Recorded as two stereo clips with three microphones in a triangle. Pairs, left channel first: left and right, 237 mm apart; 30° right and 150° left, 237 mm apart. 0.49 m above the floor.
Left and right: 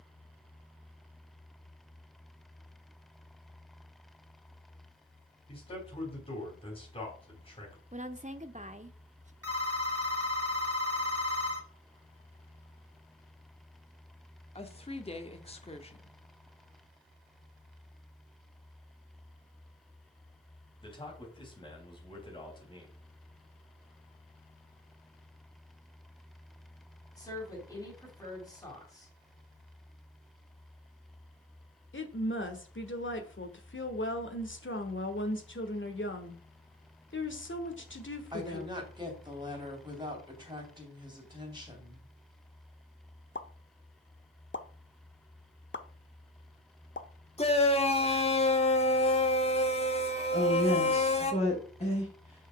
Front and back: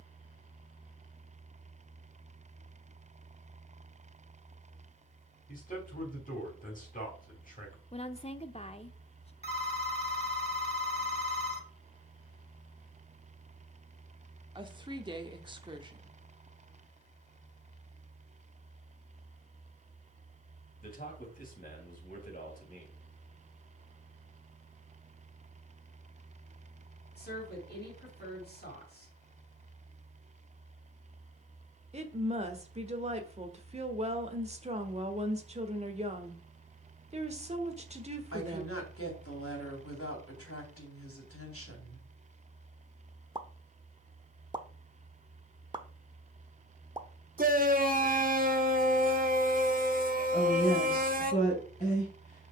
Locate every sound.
5.5 s a man speaking: 25° left, 4 m
7.9 s a woman speaking: 70° right, 0.8 m
9.4 s a phone ringing: 95° right, 1.7 m
14.6 s a woman speaking: 110° left, 0.9 m
20.8 s a man speaking: 20° left, 3.5 m
27.2 s a woman speaking: 15° left, 3.5 m
31.9 s a woman speaking: 95° left, 1.5 m
38.3 s a woman speaking: 20° right, 3.5 m
43.4 s a pop: 85° left, 0.9 m
47.4 s a shout: 135° left, 1.5 m
50.3 s a woman speaking: 30° left, 3.5 m